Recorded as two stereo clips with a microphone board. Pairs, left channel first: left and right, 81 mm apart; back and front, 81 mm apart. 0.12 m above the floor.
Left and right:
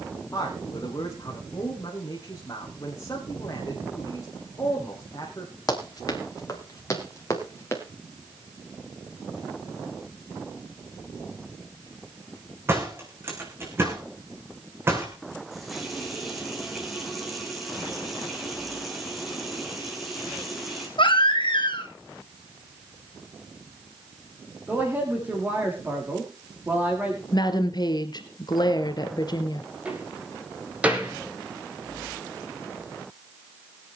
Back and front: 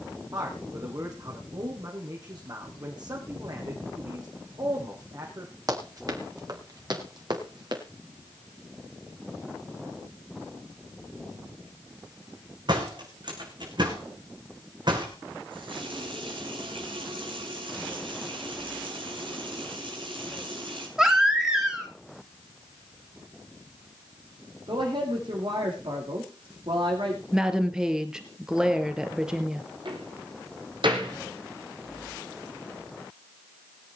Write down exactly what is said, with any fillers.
Hard were the words out of Old Mother Nature's mouth when something landed in the weeds almost at her feet. Go ahead with your wire, Sparkle, while I write... Madam Page glared at Virginia.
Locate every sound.
0.3 s a man speaking: 40° left, 5 m
5.7 s running footsteps: 45° left, 4.5 m; by 7.8 s 30° left, 5 m
12.7 s a door slam: 30° right, 5.5 m
15.5 s a running tap: straight ahead, 5.5 m
21.0 s a baby crying: 80° left, 3.5 m
24.7 s a man speaking: 20° right, 7 m
27.3 s a woman speaking: 80° left, 2 m
29.9 s a door slam: 15° right, 4.5 m